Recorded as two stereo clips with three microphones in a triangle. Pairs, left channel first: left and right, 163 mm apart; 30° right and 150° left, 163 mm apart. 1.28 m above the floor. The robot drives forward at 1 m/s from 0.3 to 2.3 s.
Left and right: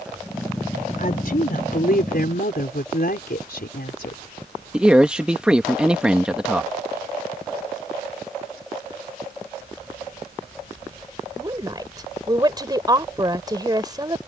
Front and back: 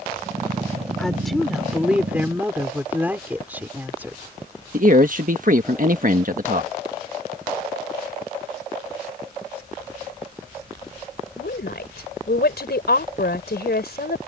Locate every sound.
1.0 s a woman speaking: 55° left; by 4.2 s 70° left
4.7 s a man speaking: 175° right
11.4 s a woman speaking: 25° right